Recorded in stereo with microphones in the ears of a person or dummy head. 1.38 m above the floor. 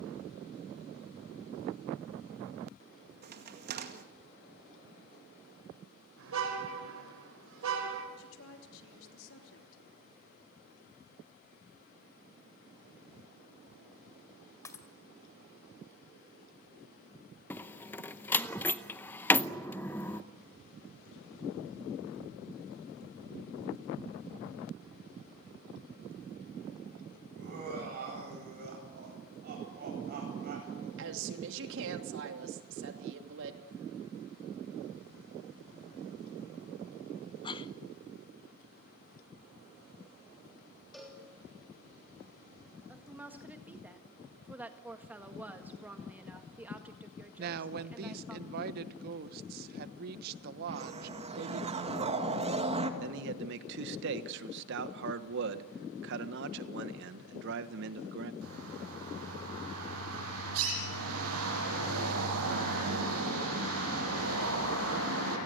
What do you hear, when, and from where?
3.2 s a crack: 50° right (ahead or behind), 2 m
6.2 s a car horn: 75° right (ahead or behind), 4 m
8.2 s a woman speaking: 75° left (ahead or behind), 3.5 m
14.7 s breaking glass: 20° left (ahead or behind), 2.5 m
17.5 s a door slam: 10° left (ahead or behind), 0.8 m
27.3 s laughter: 50° right (ahead or behind), 10 m
31.0 s a woman speaking: 75° right (ahead or behind), 2.5 m
37.4 s a cough: 25° left (ahead or behind), 0.8 m
40.9 s a cowbell: centre (ahead or behind), 3.5 m
42.9 s a woman speaking: 10° right (ahead or behind), 1.8 m
47.4 s a woman speaking: 55° right (ahead or behind), 1.2 m
50.7 s a whoosh: 30° right (ahead or behind), 1.7 m
53.0 s a man speaking: 65° right (ahead or behind), 1.5 m
58.4 s a bird: 80° right, 7.5 m